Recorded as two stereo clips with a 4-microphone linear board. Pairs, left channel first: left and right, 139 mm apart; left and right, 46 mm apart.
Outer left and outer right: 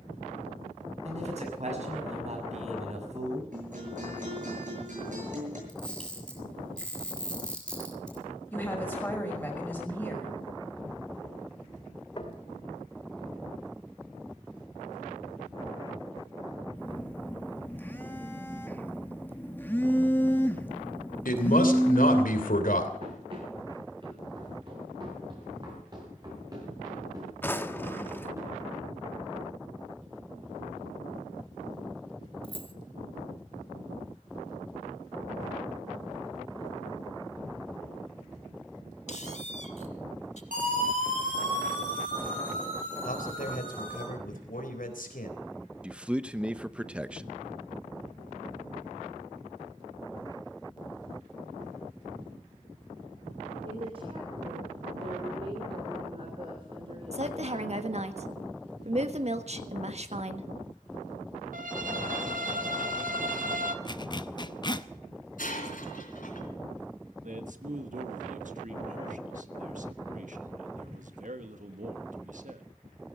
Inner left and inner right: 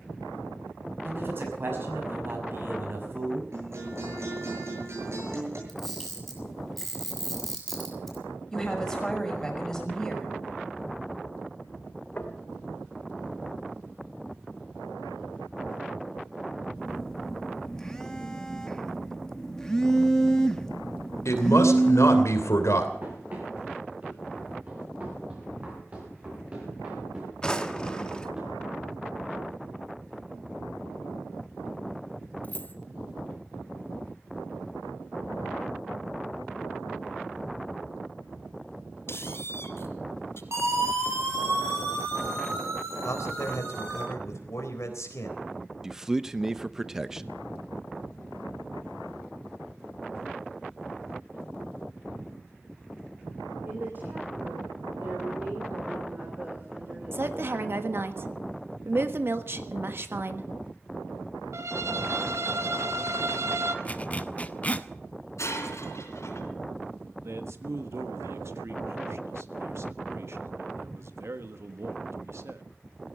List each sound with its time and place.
1.1 s a man speaking: 55° right (ahead or behind), 6 m
3.5 s a guitar: 65° right (ahead or behind), 8.5 m
5.7 s a camera shutter: 5° left (ahead or behind), 7 m
8.5 s a woman speaking: 10° left (ahead or behind), 5.5 m
12.2 s knocking: 40° left (ahead or behind), 2.5 m
16.7 s a phone buzzing: 15° left (ahead or behind), 1.3 m
21.2 s a man speaking: 85° left, 3 m
23.0 s running footsteps: 40° right (ahead or behind), 8 m; by 28.4 s 20° right (ahead or behind), 6.5 m
27.4 s a drawer: 15° left (ahead or behind), 0.9 m
32.4 s keys jangling: 40° left (ahead or behind), 1.3 m
39.1 s a squeak: 55° left (ahead or behind), 1.6 m
40.5 s a siren: 80° right, 7 m
43.0 s a man speaking: 80° left, 3.5 m
45.8 s a man speaking: 10° right (ahead or behind), 0.8 m
53.6 s a woman speaking: 45° right (ahead or behind), 3.5 m
57.1 s a woman speaking: 50° right (ahead or behind), 1.4 m
61.5 s a violin: 75° right (ahead or behind), 1.3 m
63.9 s a zipper: 30° left (ahead or behind), 0.7 m
65.4 s breaking glass: 75° left (ahead or behind), 3 m
67.2 s a man speaking: 65° right (ahead or behind), 1.4 m